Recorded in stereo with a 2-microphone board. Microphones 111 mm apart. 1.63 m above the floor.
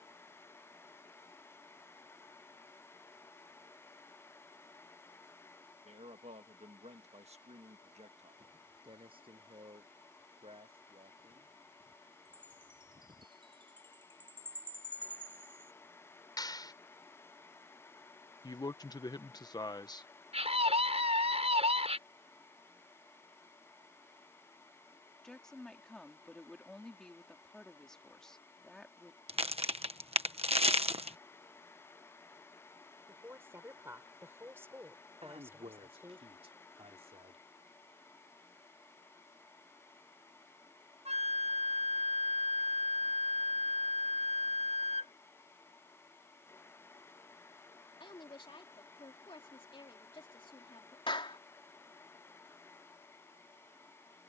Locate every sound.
5.8 s a man speaking: 70° right (ahead or behind)
8.4 s footsteps: 45° right (ahead or behind); by 13.2 s 65° right (ahead or behind)
12.2 s a chime: 45° right (ahead or behind)
16.4 s a clap: 35° left (ahead or behind)
18.4 s a man speaking: 35° left (ahead or behind)
20.3 s a scream: 65° right (ahead or behind)
25.2 s a woman speaking: 5° left (ahead or behind)
29.3 s a crack: 60° right (ahead or behind)
33.1 s a woman speaking: 20° right (ahead or behind)
35.2 s a man speaking: 60° right (ahead or behind)
41.0 s a flute: 70° right (ahead or behind)
48.0 s a woman speaking: 50° left (ahead or behind)
51.1 s a clap: 50° left (ahead or behind)